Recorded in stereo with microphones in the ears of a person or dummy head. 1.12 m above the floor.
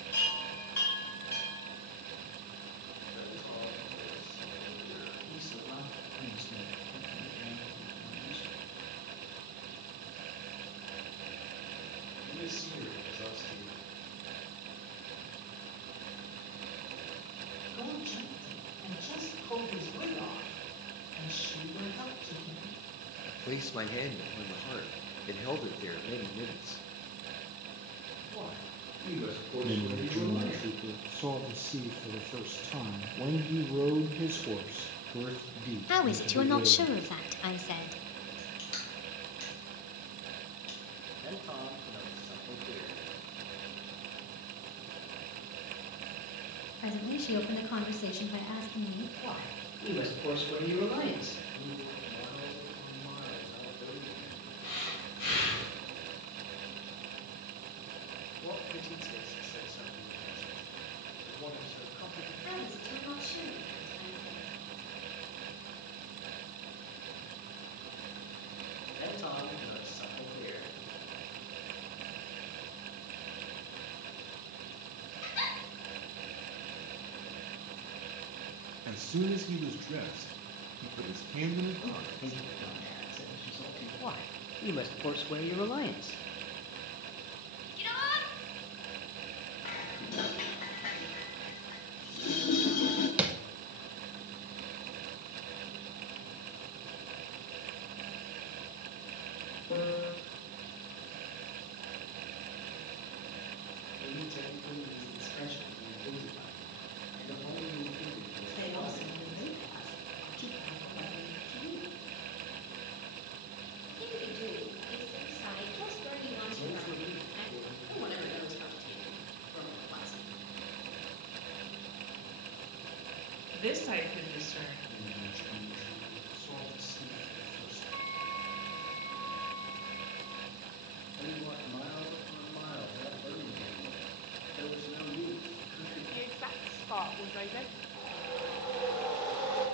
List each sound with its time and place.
0.1 s a chime: 15° left (ahead or behind), 2.5 m
3.1 s a man speaking: 85° left, 4 m
5.2 s a man speaking: 35° left (ahead or behind), 3 m
12.2 s a man speaking: centre (ahead or behind), 4 m
17.7 s a woman speaking: 15° left (ahead or behind), 4.5 m
23.3 s a man speaking: 20° left (ahead or behind), 0.7 m
28.3 s a man speaking: 20° right (ahead or behind), 1.6 m
29.6 s a man speaking: 15° right (ahead or behind), 0.5 m
35.9 s a woman speaking: 90° left, 0.5 m
38.4 s crushing: 35° left (ahead or behind), 3 m
41.2 s a man speaking: 20° right (ahead or behind), 1.3 m
46.8 s a woman speaking: 70° left (ahead or behind), 1.0 m
49.2 s a man speaking: 25° left (ahead or behind), 3 m
51.5 s a man speaking: 50° left (ahead or behind), 3.5 m
54.6 s breathing: 55° left (ahead or behind), 3.5 m
58.4 s a man speaking: 45° left (ahead or behind), 2 m
62.4 s a woman speaking: 65° left (ahead or behind), 3 m
69.0 s a man speaking: 75° left (ahead or behind), 2.5 m
75.2 s a giggle: 75° left (ahead or behind), 2.5 m
78.8 s a man speaking: 75° right (ahead or behind), 0.5 m
81.8 s a man speaking: 50° left (ahead or behind), 1.6 m
84.0 s a man speaking: 20° left (ahead or behind), 0.5 m
87.8 s a shout: 60° left (ahead or behind), 1.8 m
89.7 s dishes clattering: 30° left (ahead or behind), 0.5 m
93.2 s tapping: 5° right (ahead or behind), 0.7 m
99.7 s a piano: 35° left (ahead or behind), 2 m
104.0 s a man speaking: 40° left (ahead or behind), 4 m
108.5 s a woman speaking: 45° left (ahead or behind), 2 m
113.9 s a woman speaking: 25° left (ahead or behind), 3 m
116.5 s a man speaking: 60° left (ahead or behind), 2.5 m
117.9 s a woman speaking: 75° left (ahead or behind), 1.7 m
123.5 s a woman speaking: 80° right, 1.3 m
124.9 s a man speaking: 50° left (ahead or behind), 4 m
127.9 s a flute: 75° left (ahead or behind), 2.5 m
131.2 s a man speaking: 35° left (ahead or behind), 2 m
136.1 s a woman speaking: 10° left (ahead or behind), 0.6 m
137.9 s a whoosh: 10° right (ahead or behind), 3 m